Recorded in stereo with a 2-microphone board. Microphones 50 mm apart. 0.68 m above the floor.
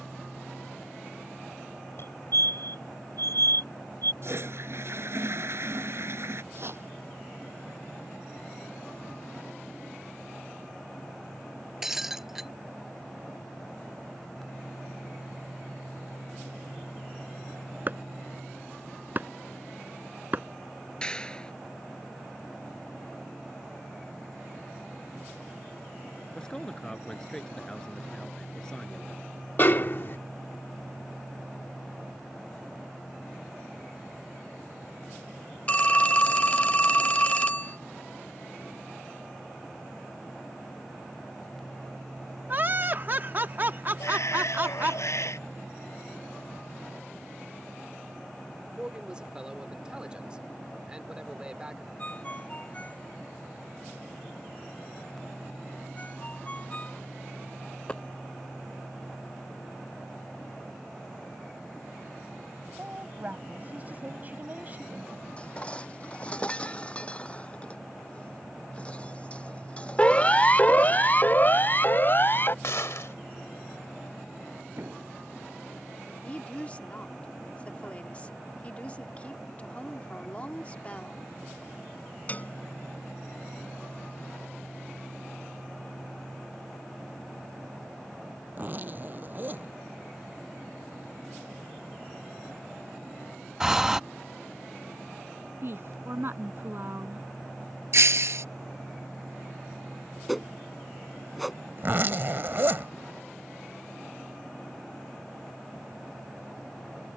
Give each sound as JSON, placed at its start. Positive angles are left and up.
{"t": 2.0, "sound": "a fire alarm", "side_deg": 60}
{"t": 4.2, "sound": "a toilet flushing", "side_deg": -60}
{"t": 6.5, "sound": "a whoosh", "side_deg": -55}
{"t": 11.8, "sound": "breaking glass", "side_deg": -10}
{"t": 17.9, "sound": "chopping", "side_deg": -40}
{"t": 21.0, "sound": "a clap", "side_deg": 20}
{"t": 26.4, "sound": "a man speaking", "side_deg": 15}
{"t": 29.6, "sound": "a snare drum", "side_deg": 45}
{"t": 35.7, "sound": "a phone ringing", "side_deg": 30}
{"t": 42.5, "sound": "laughter", "side_deg": -40}
{"t": 44.0, "sound": "a shout", "side_deg": 70}
{"t": 48.7, "sound": "a man speaking", "side_deg": -20}
{"t": 52.0, "sound": "a ringtone", "side_deg": 30}
{"t": 57.9, "sound": "a dropped coin", "side_deg": 20}
{"t": 62.8, "sound": "a woman speaking", "side_deg": -35}
{"t": 65.4, "sound": "dishes clattering", "side_deg": 25}
{"t": 70.0, "sound": "a siren", "side_deg": 25}
{"t": 72.6, "sound": "a gunshot", "side_deg": 65}
{"t": 74.8, "sound": "an explosion", "side_deg": -50}
{"t": 76.2, "sound": "a woman speaking", "side_deg": 30}
{"t": 82.3, "sound": "a cowbell", "side_deg": 35}
{"t": 88.5, "sound": "a zipper", "side_deg": -40}
{"t": 93.6, "sound": "breathing", "side_deg": -10}
{"t": 95.6, "sound": "a woman speaking", "side_deg": -50}
{"t": 97.9, "sound": "breaking glass", "side_deg": -65}
{"t": 100.3, "sound": "a whoosh", "side_deg": 0}
{"t": 101.8, "sound": "a zipper", "side_deg": -45}